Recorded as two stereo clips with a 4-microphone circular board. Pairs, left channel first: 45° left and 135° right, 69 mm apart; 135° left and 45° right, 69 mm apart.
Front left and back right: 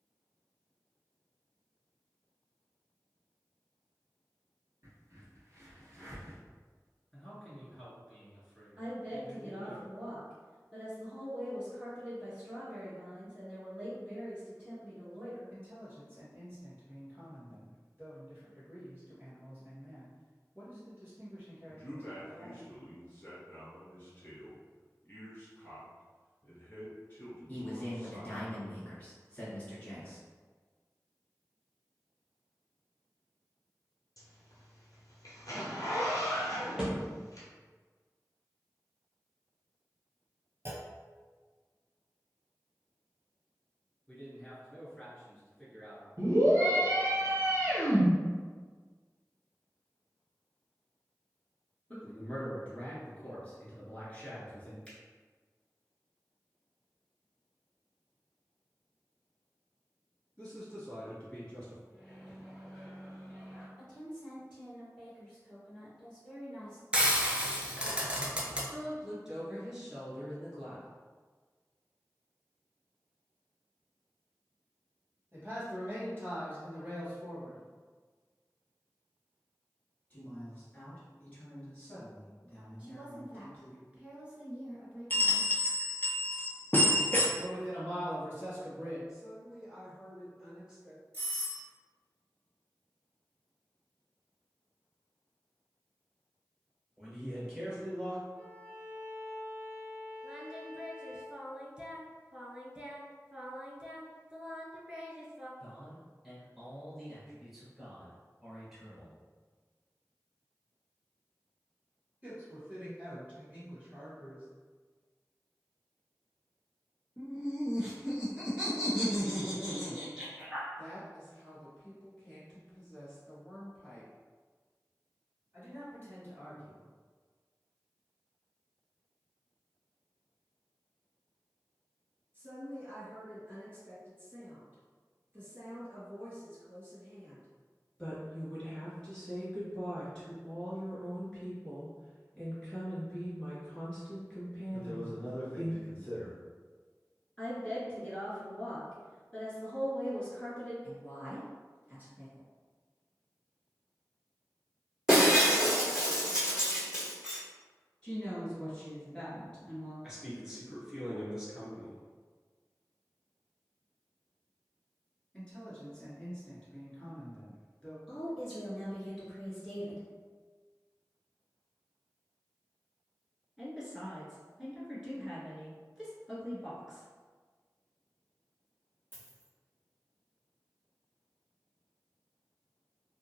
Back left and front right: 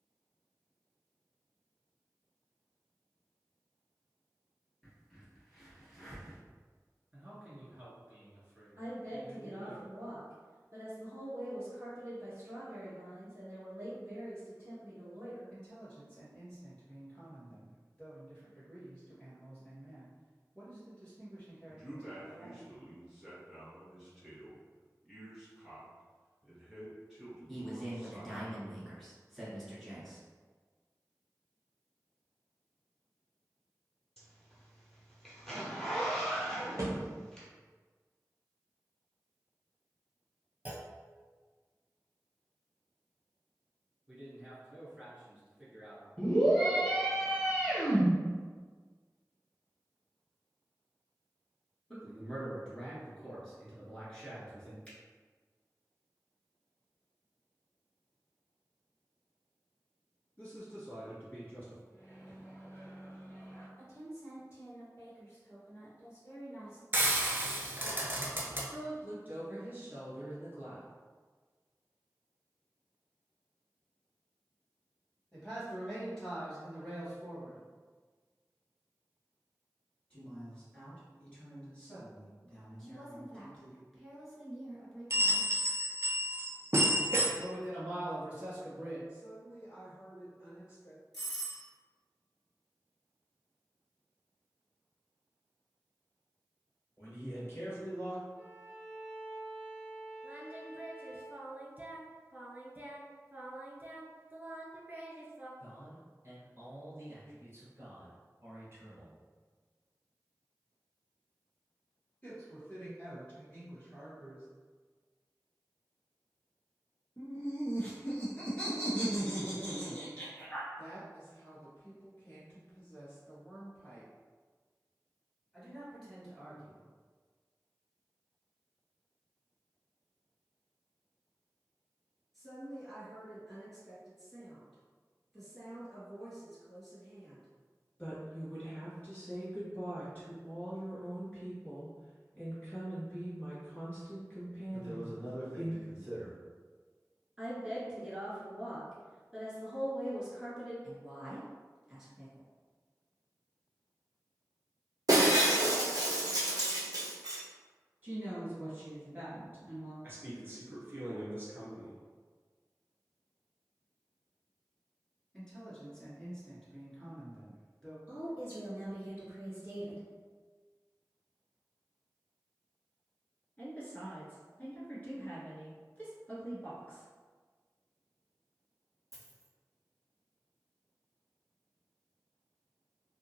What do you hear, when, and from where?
4.8 s a crack: 140° right, 1.5 m
7.1 s a man speaking: 45° right, 1.1 m
8.8 s a woman speaking: 70° right, 1.2 m
15.5 s a man speaking: 150° right, 1.7 m
21.7 s a man speaking: 30° left, 1.7 m
27.5 s a man speaking: 55° left, 1.2 m
34.2 s a zipper: 55° left, 0.9 m
36.8 s a thud: 60° right, 1.1 m
40.6 s a clunk: 105° right, 0.5 m
44.1 s a man speaking: 5° right, 1.2 m
46.2 s a scream: 140° right, 1.9 m
51.9 s a man speaking: 70° left, 1.2 m
54.9 s a finger snap: 95° left, 0.9 m
60.4 s a man speaking: 100° left, 1.8 m
61.9 s a microwave: 125° left, 1.3 m
63.8 s a woman speaking: 145° left, 1.6 m
66.9 s frying: 75° right, 0.6 m
68.7 s a woman speaking: 65° right, 1.2 m
75.3 s a man speaking: 150° right, 2.0 m
80.1 s a man speaking: 80° left, 1.6 m
82.8 s a woman speaking: 140° right, 1.1 m
85.1 s a bell: 10° right, 0.5 m
87.3 s a man speaking: 105° right, 1.8 m
89.1 s a woman speaking: 145° left, 1.6 m
91.1 s a doorbell: 140° right, 2.0 m
97.0 s a man speaking: 150° left, 1.8 m
98.3 s a violin: 90° right, 1.7 m
100.2 s singing: 75° right, 0.5 m
105.6 s a man speaking: 50° right, 1.5 m
112.2 s a woman speaking: 175° right, 1.7 m
117.2 s laughter: 165° left, 1.3 m
120.8 s a woman speaking: 130° left, 1.4 m
125.5 s a man speaking: 145° right, 1.9 m
132.3 s a woman speaking: 135° right, 1.4 m
138.0 s a woman speaking: 105° left, 1.7 m
144.7 s a man speaking: 5° left, 1.1 m
147.4 s a woman speaking: 15° left, 1.1 m
150.8 s a woman speaking: 120° right, 1.3 m
155.1 s breaking glass: 60° right, 1.0 m
158.0 s a woman speaking: 20° right, 1.4 m
160.0 s a man speaking: 65° right, 1.3 m
165.3 s a man speaking: 80° left, 1.2 m
168.1 s a woman speaking: 55° right, 1.5 m
173.6 s a woman speaking: 150° left, 1.1 m
179.1 s a dropped coin: 75° right, 1.0 m